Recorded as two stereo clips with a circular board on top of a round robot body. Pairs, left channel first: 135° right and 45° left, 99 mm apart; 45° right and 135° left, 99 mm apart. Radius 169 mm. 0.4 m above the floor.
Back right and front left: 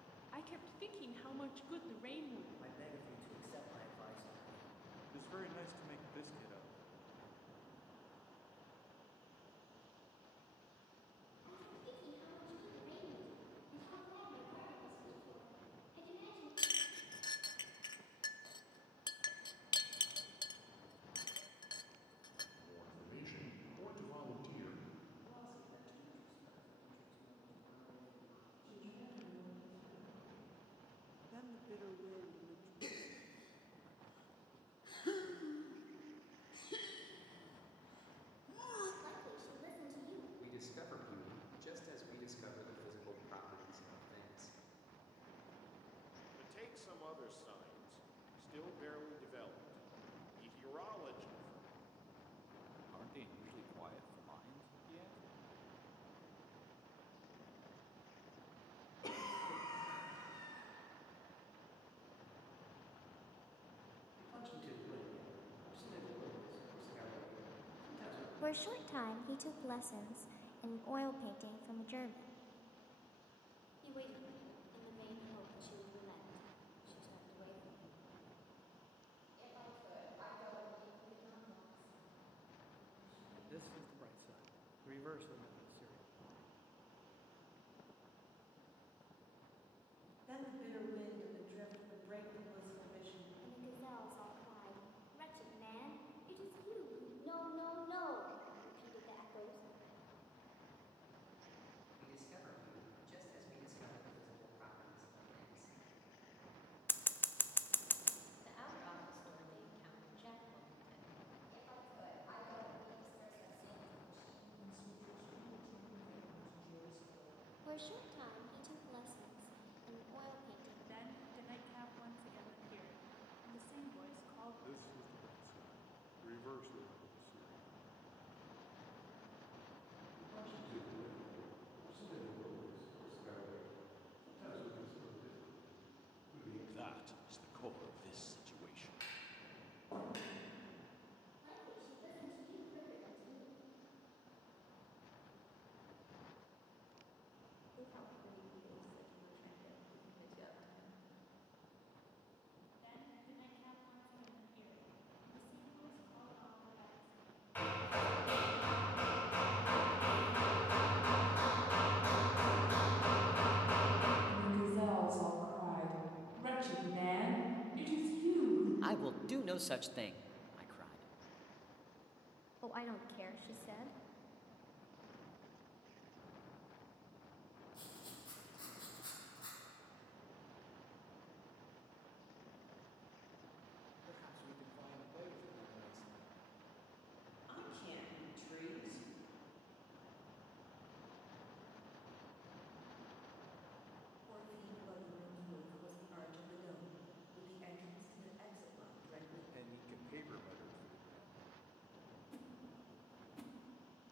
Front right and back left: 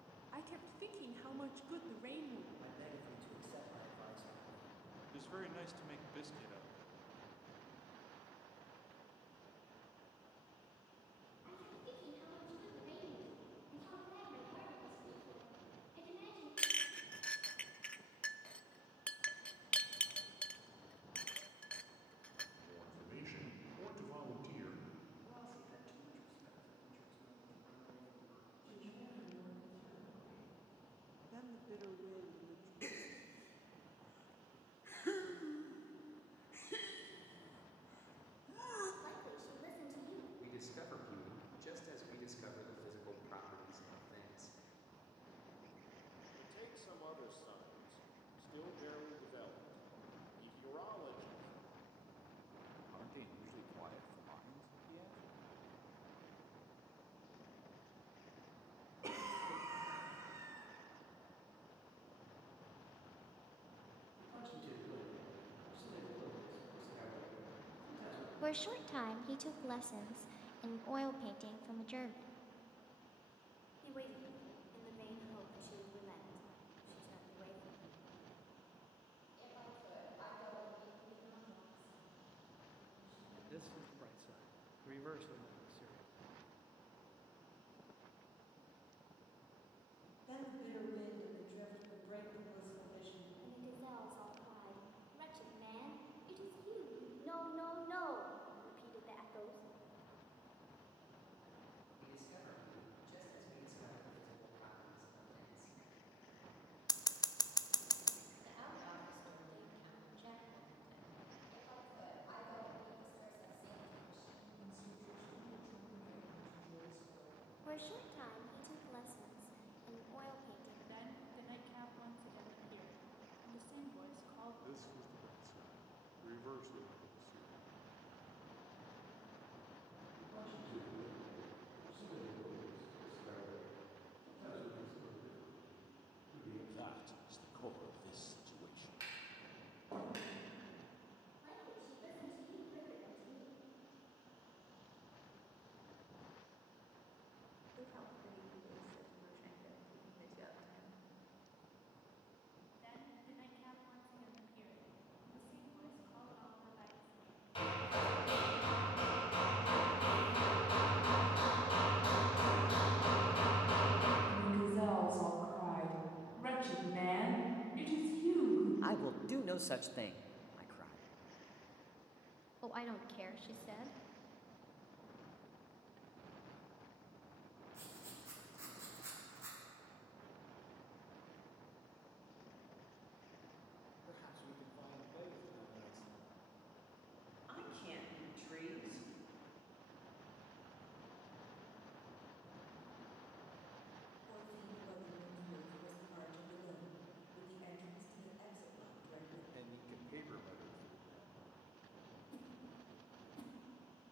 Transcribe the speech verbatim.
I kept thinking how much good the rain would do. I beg of you to accept my advice. It is very nice to make biscuit of. I kept thinking how much good the rain would do, and how glad my garden was beautiful. I can imagine. For information or to volunteer, then the bitter wind and the trees. Likely she'll listen to you. We discover beauty just as we discover the physical properties of things. To take some other science, still barely developed, meteorology. Aren't they usually quiet for minds? Yeah. For a short time, he took lessons in oil painting from a German. He waited in the vain hope that she would relent. She turned away from him. If I could, I'd go and meet with Vietnam. This is the bright side. The reverse of the Syria. Then the bitter wind and the drift would break the blissful vision. And the gazelles all cried, "Wretched man, it is you! No, no, no!" repeated the echoes. We discover you just as we discover the physical properties of things. The outer office door lead Captain Jack. If I could, I'd go and meet the source of Satan. For a short time, he took lessons in oil painting. Then the nightcap once again appeared, and the same voice called. This was the bright side. Reverse of the Syria. What you do, so many words, sometimes we do something. That is the core of this situation. Likely she listens to you quicker than to me. Look how pretty he is that you were trying to pitch up to him. Then the nightcap once again appeared. The same voice called off the lights. I will do no such thing, I cried. Oh, I don't care, she said. Perhaps we can find a way with another nice night. I can't eat trees. Four feet above the roof was the arch of the dome, with the entrance to the exit line directly. And you can paper letters.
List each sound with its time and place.
0.3 s a woman speaking: 160° left, 1.2 m
2.6 s a man speaking: 155° left, 2.5 m
5.1 s a man speaking: 130° right, 1.1 m
11.4 s a woman speaking: 160° right, 4 m
16.6 s a clink: 120° right, 0.5 m
22.6 s a man speaking: 170° right, 2.5 m
25.2 s a woman speaking: 135° right, 6.5 m
28.6 s a woman speaking: 20° left, 6 m
31.3 s a woman speaking: 95° left, 1.0 m
32.8 s a gasp: 110° right, 1.1 m
39.0 s a woman speaking: 5° left, 2.5 m
40.4 s a man speaking: 95° right, 2 m
46.4 s a man speaking: 45° right, 1.3 m
52.9 s a man speaking: 105° left, 1.0 m
59.0 s a cough: 175° right, 2 m
64.2 s a man speaking: 135° left, 4.5 m
68.4 s a woman speaking: 115° right, 0.8 m
73.8 s a woman speaking: 110° right, 1.9 m
79.4 s a woman speaking: 5° right, 3.5 m
81.1 s a woman speaking: 115° left, 3 m
83.5 s a man speaking: 80° left, 0.9 m
90.3 s a woman speaking: 25° right, 3.5 m
93.4 s a woman speaking: 160° left, 2 m
97.2 s a woman speaking: 120° right, 1.7 m
102.0 s a man speaking: 40° right, 5 m
106.9 s scissors: 75° right, 0.6 m
108.3 s a woman speaking: 145° left, 3 m
111.5 s a woman speaking: 80° right, 5.5 m
114.6 s a woman speaking: 110° right, 4 m
117.7 s a woman speaking: 20° left, 1.5 m
120.8 s a woman speaking: 105° left, 1.6 m
124.6 s a man speaking: 170° left, 1.1 m
130.2 s a man speaking: 145° left, 3.5 m
136.7 s a man speaking: 55° right, 1.0 m
139.0 s tapping: straight behind, 4 m
141.4 s a woman speaking: 70° left, 6 m
147.8 s a woman speaking: 170° right, 2.5 m
152.8 s a woman speaking: 115° right, 3.5 m
157.6 s hammering: 65° right, 2.5 m
164.3 s a woman speaking: 25° left, 4 m
168.8 s a man speaking: 40° right, 0.8 m
172.6 s a woman speaking: 105° right, 1.1 m
177.7 s writing: 165° right, 3 m
184.1 s a man speaking: 5° right, 1.9 m
187.5 s a woman speaking: 150° right, 3.5 m
194.3 s a woman speaking: 30° right, 3.5 m
199.5 s a man speaking: 95° left, 1.1 m
202.3 s a whoosh: 45° right, 2 m